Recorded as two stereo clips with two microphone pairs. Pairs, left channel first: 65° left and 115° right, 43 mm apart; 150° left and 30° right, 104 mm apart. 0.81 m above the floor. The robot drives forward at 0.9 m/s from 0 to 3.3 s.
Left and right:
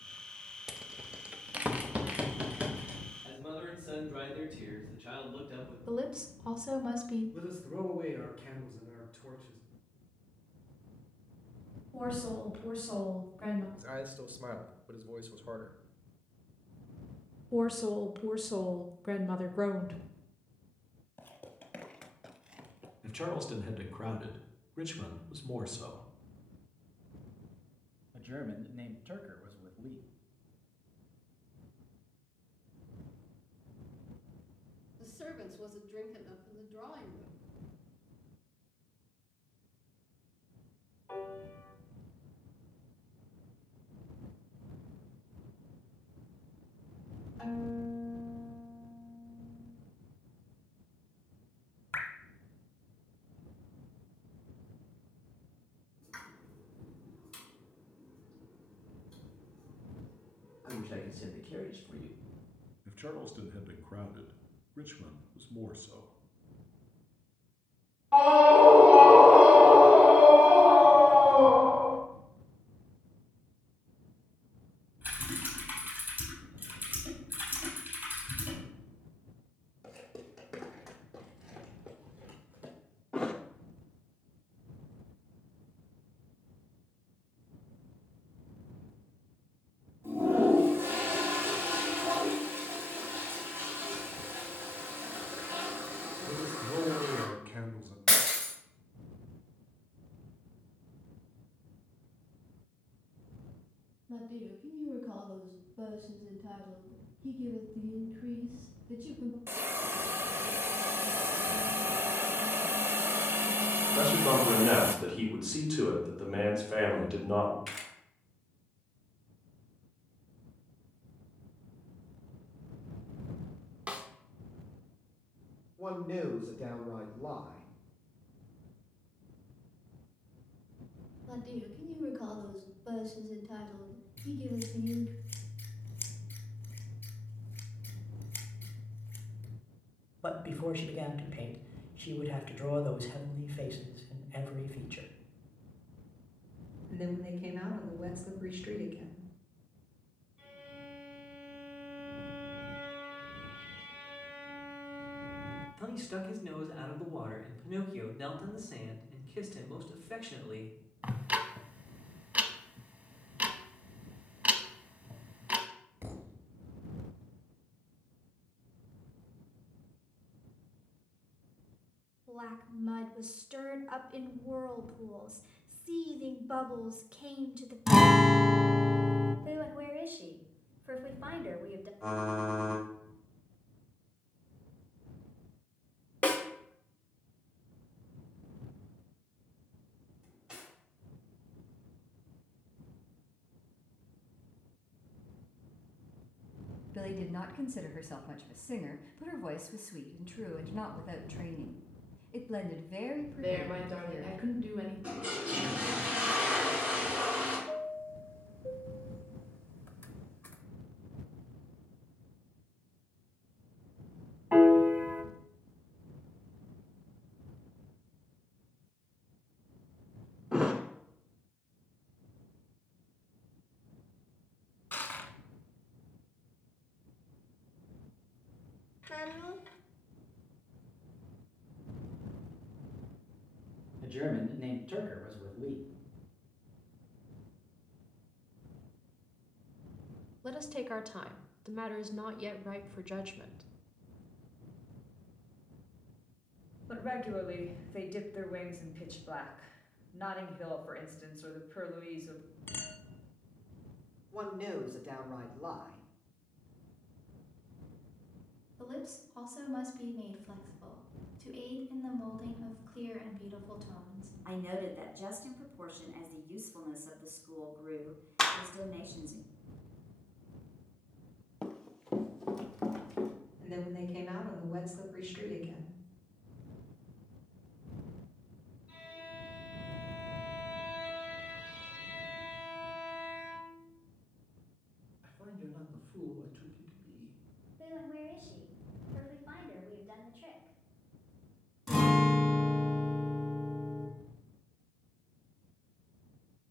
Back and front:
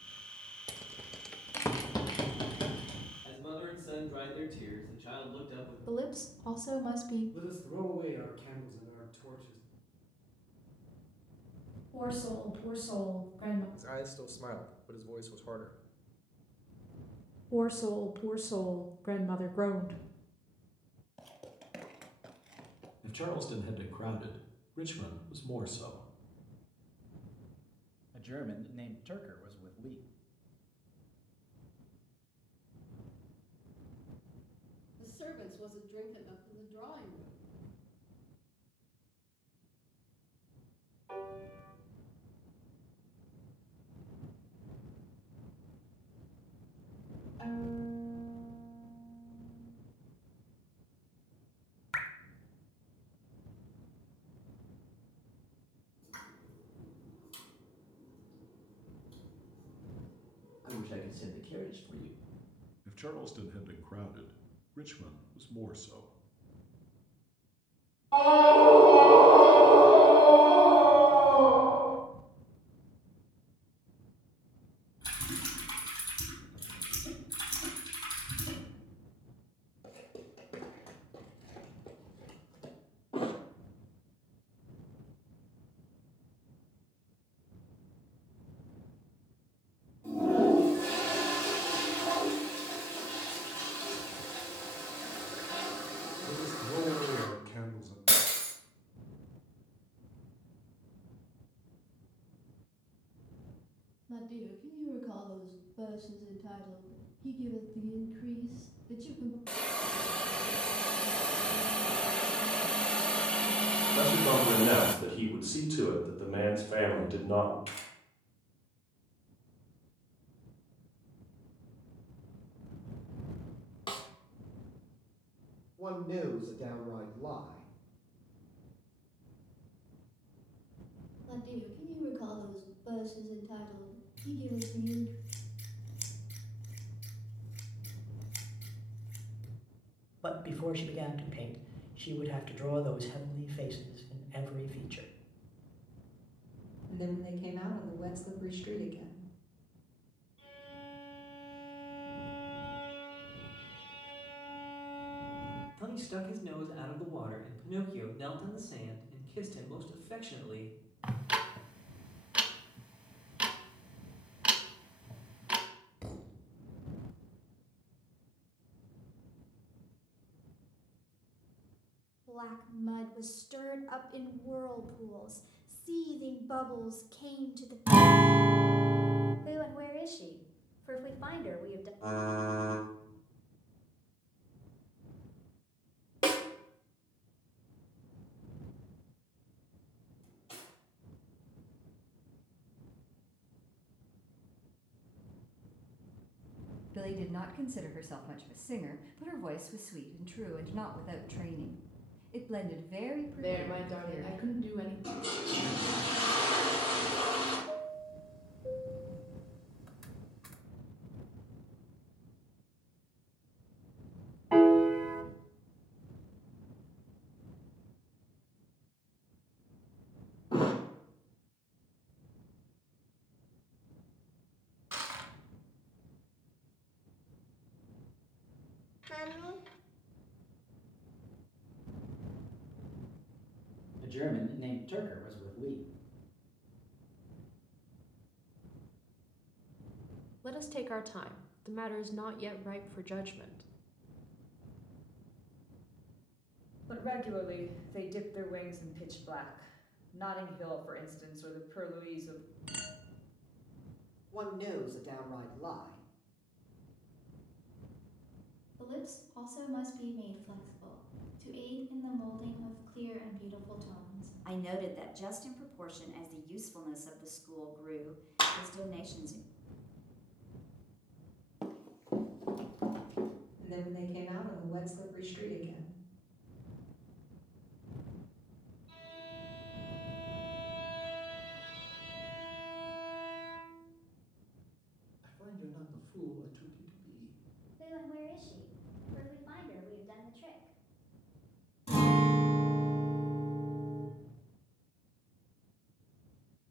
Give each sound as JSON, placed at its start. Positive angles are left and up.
{"t": 0.7, "sound": "a rattle", "azimuth_deg": -35, "distance_m": 0.6}
{"t": 3.2, "sound": "a man speaking", "azimuth_deg": 180, "distance_m": 4.0}
{"t": 5.9, "sound": "a woman speaking", "azimuth_deg": -175, "distance_m": 1.1}
{"t": 7.3, "sound": "a man speaking", "azimuth_deg": 125, "distance_m": 3.5}
{"t": 11.9, "sound": "a woman speaking", "azimuth_deg": 120, "distance_m": 2.5}
{"t": 13.8, "sound": "a man speaking", "azimuth_deg": -150, "distance_m": 0.8}
{"t": 17.5, "sound": "a woman speaking", "azimuth_deg": 145, "distance_m": 0.6}
{"t": 21.2, "sound": "footsteps", "azimuth_deg": 65, "distance_m": 1.5}
{"t": 23.0, "sound": "a man speaking", "azimuth_deg": 165, "distance_m": 1.6}
{"t": 28.1, "sound": "a man speaking", "azimuth_deg": -115, "distance_m": 0.6}
{"t": 35.0, "sound": "a woman speaking", "azimuth_deg": 155, "distance_m": 1.7}
{"t": 41.1, "sound": "a piano", "azimuth_deg": 70, "distance_m": 1.3}
{"t": 47.4, "sound": "a guitar", "azimuth_deg": 160, "distance_m": 4.5}
{"t": 51.9, "sound": "dripping", "azimuth_deg": 65, "distance_m": 1.3}
{"t": 56.0, "sound": "a pop", "azimuth_deg": 130, "distance_m": 4.5}
{"t": 60.6, "sound": "a man speaking", "azimuth_deg": 110, "distance_m": 1.5}
{"t": 62.9, "sound": "a man speaking", "azimuth_deg": -110, "distance_m": 1.2}
{"t": 68.1, "sound": "a scream", "azimuth_deg": 180, "distance_m": 2.5}
{"t": 75.0, "sound": "typing on a keyboard", "azimuth_deg": -160, "distance_m": 3.5}
{"t": 79.8, "sound": "footsteps", "azimuth_deg": 135, "distance_m": 2.5}
{"t": 83.1, "sound": "a thud", "azimuth_deg": 125, "distance_m": 0.7}
{"t": 90.0, "sound": "a toilet flushing", "azimuth_deg": -140, "distance_m": 2.0}
{"t": 96.2, "sound": "a man speaking", "azimuth_deg": -155, "distance_m": 1.3}
{"t": 98.1, "sound": "breaking glass", "azimuth_deg": 140, "distance_m": 3.0}
{"t": 104.1, "sound": "a woman speaking", "azimuth_deg": -125, "distance_m": 1.3}
{"t": 109.5, "sound": "a hiss", "azimuth_deg": -130, "distance_m": 0.6}
{"t": 114.0, "sound": "a man speaking", "azimuth_deg": 165, "distance_m": 2.5}
{"t": 117.7, "sound": "a camera shutter", "azimuth_deg": 150, "distance_m": 2.5}
{"t": 123.9, "sound": "a snare drum", "azimuth_deg": -175, "distance_m": 0.7}
{"t": 125.8, "sound": "a man speaking", "azimuth_deg": 115, "distance_m": 2.0}
{"t": 131.3, "sound": "a woman speaking", "azimuth_deg": 145, "distance_m": 2.5}
{"t": 134.2, "sound": "scissors", "azimuth_deg": 45, "distance_m": 1.6}
{"t": 140.2, "sound": "a man speaking", "azimuth_deg": 75, "distance_m": 1.4}
{"t": 146.9, "sound": "a woman speaking", "azimuth_deg": -165, "distance_m": 2.0}
{"t": 150.4, "sound": "a violin", "azimuth_deg": 180, "distance_m": 1.6}
{"t": 155.8, "sound": "a man speaking", "azimuth_deg": 155, "distance_m": 2.0}
{"t": 161.0, "sound": "ticking", "azimuth_deg": -100, "distance_m": 0.7}
{"t": 166.0, "sound": "a thud", "azimuth_deg": -130, "distance_m": 1.0}
{"t": 172.3, "sound": "a woman speaking", "azimuth_deg": -170, "distance_m": 1.0}
{"t": 177.9, "sound": "a guitar", "azimuth_deg": -50, "distance_m": 0.7}
{"t": 179.4, "sound": "a woman speaking", "azimuth_deg": -145, "distance_m": 1.2}
{"t": 182.0, "sound": "typing on a keyboard", "azimuth_deg": 155, "distance_m": 3.5}
{"t": 186.2, "sound": "a snare drum", "azimuth_deg": 105, "distance_m": 1.7}
{"t": 190.2, "sound": "cutlery clinking", "azimuth_deg": 175, "distance_m": 2.5}
{"t": 196.9, "sound": "a woman speaking", "azimuth_deg": 35, "distance_m": 0.7}
{"t": 203.4, "sound": "a woman speaking", "azimuth_deg": -170, "distance_m": 1.3}
{"t": 205.0, "sound": "a toilet flushing", "azimuth_deg": 180, "distance_m": 5.0}
{"t": 207.7, "sound": "a chime", "azimuth_deg": 65, "distance_m": 0.7}
{"t": 214.5, "sound": "a piano", "azimuth_deg": -105, "distance_m": 0.8}
{"t": 220.5, "sound": "a thud", "azimuth_deg": 170, "distance_m": 1.2}
{"t": 224.9, "sound": "crushing", "azimuth_deg": 35, "distance_m": 0.8}
{"t": 229.0, "sound": "a child speaking", "azimuth_deg": 75, "distance_m": 0.6}
{"t": 234.0, "sound": "a man speaking", "azimuth_deg": -175, "distance_m": 1.5}
{"t": 240.4, "sound": "a woman speaking", "azimuth_deg": -155, "distance_m": 0.7}
{"t": 246.9, "sound": "a woman speaking", "azimuth_deg": 105, "distance_m": 1.5}
{"t": 252.7, "sound": "a clink", "azimuth_deg": 45, "distance_m": 0.9}
{"t": 254.3, "sound": "a man speaking", "azimuth_deg": 180, "distance_m": 1.7}
{"t": 258.8, "sound": "a woman speaking", "azimuth_deg": 155, "distance_m": 3.0}
{"t": 264.4, "sound": "a woman speaking", "azimuth_deg": -120, "distance_m": 1.6}
{"t": 268.4, "sound": "a clap", "azimuth_deg": 135, "distance_m": 1.0}
{"t": 271.6, "sound": "running footsteps", "azimuth_deg": 50, "distance_m": 0.8}
{"t": 273.6, "sound": "a woman speaking", "azimuth_deg": 165, "distance_m": 3.5}
{"t": 278.9, "sound": "a violin", "azimuth_deg": 180, "distance_m": 4.0}
{"t": 285.2, "sound": "a man speaking", "azimuth_deg": -165, "distance_m": 3.5}
{"t": 287.8, "sound": "a woman speaking", "azimuth_deg": -160, "distance_m": 2.5}
{"t": 291.9, "sound": "a guitar", "azimuth_deg": 150, "distance_m": 3.0}